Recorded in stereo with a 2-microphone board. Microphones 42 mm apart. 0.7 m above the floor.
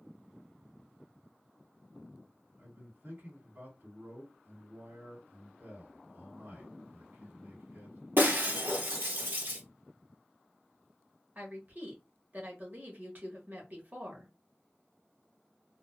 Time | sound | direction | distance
2.6 | a man speaking | 50° right (ahead or behind) | 1.9 m
8.2 | breaking glass | 60° right (ahead or behind) | 1.2 m
11.3 | a woman speaking | 45° right (ahead or behind) | 1.2 m